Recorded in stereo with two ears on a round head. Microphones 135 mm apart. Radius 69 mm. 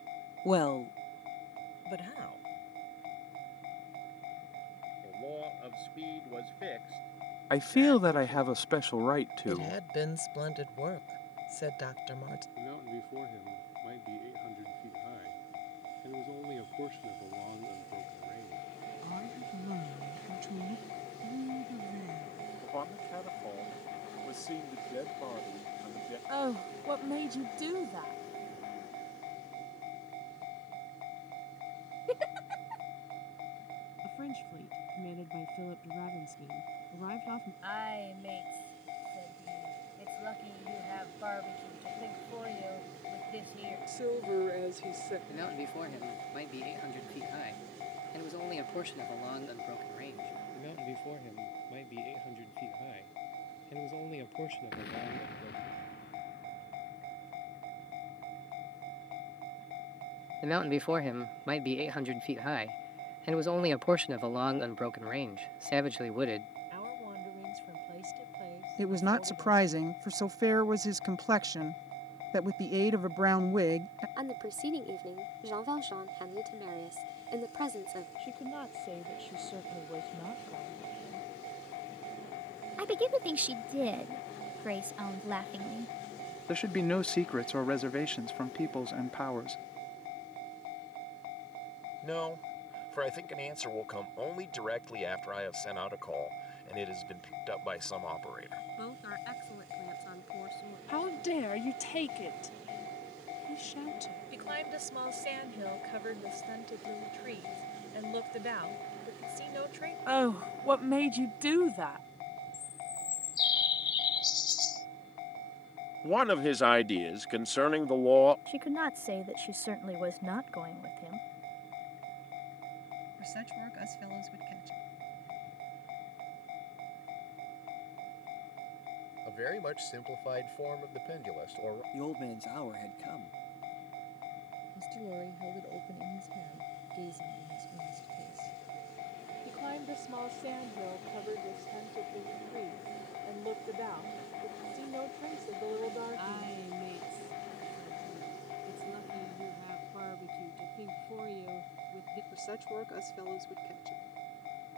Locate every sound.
0.5 s a woman speaking: 20° left (ahead or behind); by 2.5 s 60° left (ahead or behind)
5.0 s a man speaking: 10° right (ahead or behind)
7.5 s a man speaking: 25° left (ahead or behind)
9.5 s a woman speaking: 65° left (ahead or behind)
12.6 s a man speaking: 60° right (ahead or behind)
19.0 s a woman speaking: 70° right (ahead or behind)
22.6 s a man speaking: 20° left (ahead or behind)
26.3 s a woman speaking: 25° right (ahead or behind)
32.1 s a giggle: 5° right (ahead or behind)
34.0 s a woman speaking: 50° left (ahead or behind)
37.6 s a woman speaking: 10° right (ahead or behind)
43.9 s a woman speaking: 60° right (ahead or behind)
45.3 s a man speaking: 55° left (ahead or behind)
50.5 s a man speaking: 45° left (ahead or behind)
54.7 s an explosion: 65° left (ahead or behind)
60.4 s a man speaking: 10° right (ahead or behind)
66.7 s a woman speaking: 50° right (ahead or behind)
68.8 s a woman speaking: 25° right (ahead or behind)
74.2 s a woman speaking: 30° right (ahead or behind)
78.2 s a woman speaking: 5° right (ahead or behind)
82.8 s a woman speaking: 10° right (ahead or behind)
86.5 s a man speaking: 5° left (ahead or behind)
92.0 s a man speaking: 5° left (ahead or behind)
98.8 s a woman speaking: 80° left
100.9 s a woman speaking: 45° left (ahead or behind)
104.3 s a woman speaking: 70° right (ahead or behind)
110.1 s a woman speaking: 10° right (ahead or behind)
112.5 s a bird: 30° left (ahead or behind)
116.0 s a man speaking: centre (ahead or behind)
118.5 s a woman speaking: 15° right (ahead or behind)
123.2 s a woman speaking: 65° right (ahead or behind)
129.2 s a man speaking: 55° left (ahead or behind)
131.9 s a man speaking: 40° left (ahead or behind)
134.8 s a woman speaking: 25° right (ahead or behind)
139.4 s a woman speaking: 35° right (ahead or behind)
146.2 s a woman speaking: 35° right (ahead or behind)
152.3 s a woman speaking: 30° left (ahead or behind)